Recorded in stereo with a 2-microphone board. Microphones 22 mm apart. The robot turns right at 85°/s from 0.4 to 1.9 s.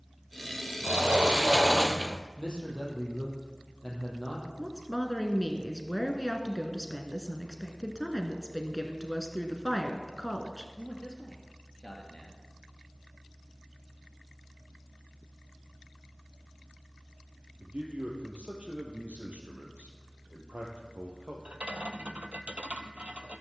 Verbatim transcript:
Mister Dudley looked and had not. What's bothering me is where we ought to go to spend this unexpected time that's been given to us through the fire at the college. We went this way, shouted Ned. To give you a conception of these instruments, a practical help.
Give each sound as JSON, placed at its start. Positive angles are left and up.
{"t": 0.8, "sound": "a sliding door", "azimuth_deg": -80, "distance_m": 0.9}
{"t": 2.4, "sound": "a man speaking", "side_deg": 25, "distance_m": 4.0}
{"t": 4.6, "sound": "a woman speaking", "side_deg": 5, "distance_m": 1.3}
{"t": 10.8, "sound": "a man speaking", "side_deg": 30, "distance_m": 2.5}
{"t": 17.6, "sound": "a man speaking", "side_deg": -70, "distance_m": 3.0}
{"t": 21.4, "sound": "a rattle", "side_deg": -65, "distance_m": 0.6}